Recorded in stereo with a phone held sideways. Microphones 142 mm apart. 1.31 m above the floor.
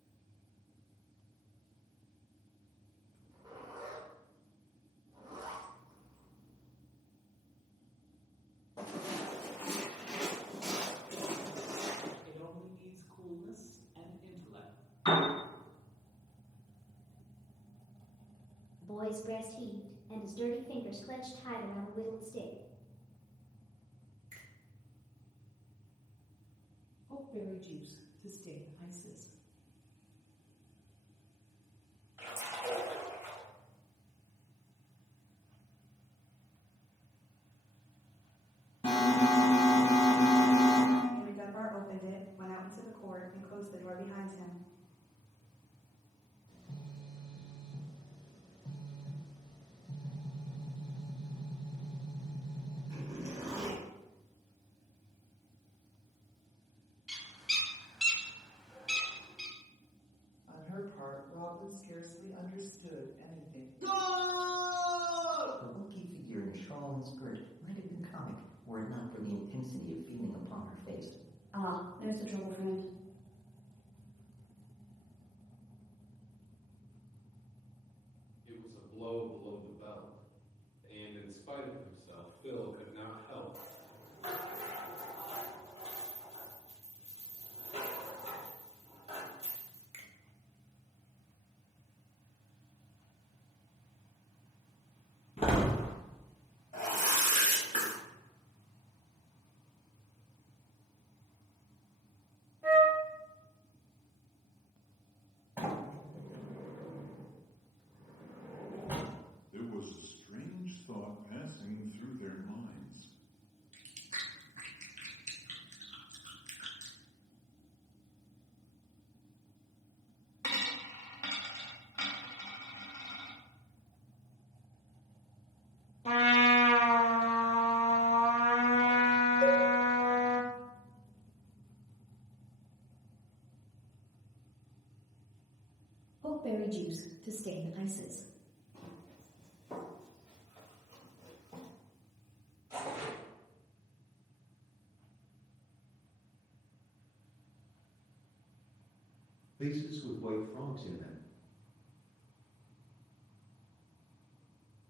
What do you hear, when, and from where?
3.1 s a zipper: 30° right (ahead or behind), 0.8 m
8.8 s footsteps: 35° left (ahead or behind), 1.6 m; by 12.2 s 35° right (ahead or behind), 1.5 m
12.2 s a man speaking: 50° right (ahead or behind), 0.8 m
15.1 s a piano: 35° left (ahead or behind), 1.6 m
18.8 s a woman speaking: 30° left (ahead or behind), 0.5 m
24.3 s a finger snap: 70° right (ahead or behind), 1.0 m
27.1 s a woman speaking: 50° left (ahead or behind), 1.5 m
32.2 s a splash: 20° right (ahead or behind), 1.1 m
38.8 s an alarm: 45° left (ahead or behind), 1.8 m
41.1 s a woman speaking: 35° left (ahead or behind), 0.8 m
46.5 s a phone buzzing: 35° left (ahead or behind), 0.7 m
52.9 s a zipper: 25° right (ahead or behind), 1.0 m
57.1 s a bird: centre (ahead or behind), 0.8 m
60.5 s a woman speaking: 70° left (ahead or behind), 1.2 m
63.8 s a shout: 75° right (ahead or behind), 1.0 m
65.6 s a man speaking: 30° left (ahead or behind), 0.9 m
71.5 s a woman speaking: 15° right (ahead or behind), 1.2 m
78.5 s a man speaking: 55° left (ahead or behind), 1.3 m
83.5 s a rattle: 45° right (ahead or behind), 1.5 m
89.9 s a finger snap: 50° right (ahead or behind), 0.5 m
95.4 s a door slam: 50° left (ahead or behind), 0.9 m
96.7 s a whoosh: 75° left (ahead or behind), 1.2 m
102.6 s a flute: 15° right (ahead or behind), 1.0 m
105.6 s a sliding door: 15° right (ahead or behind), 1.3 m
109.5 s a man speaking: 75° left (ahead or behind), 0.7 m
113.7 s chewing: 65° right (ahead or behind), 0.5 m
120.4 s a dropped coin: 20° left (ahead or behind), 0.7 m
126.0 s a trumpet: 50° left (ahead or behind), 0.5 m
129.4 s a cowbell: 35° right (ahead or behind), 1.2 m
136.2 s a woman speaking: 50° right (ahead or behind), 0.6 m
138.7 s running footsteps: 20° left (ahead or behind), 1.7 m; by 141.7 s 35° right (ahead or behind), 1.9 m
142.7 s tearing paper: 25° right (ahead or behind), 1.2 m
149.6 s a man speaking: 45° left (ahead or behind), 1.5 m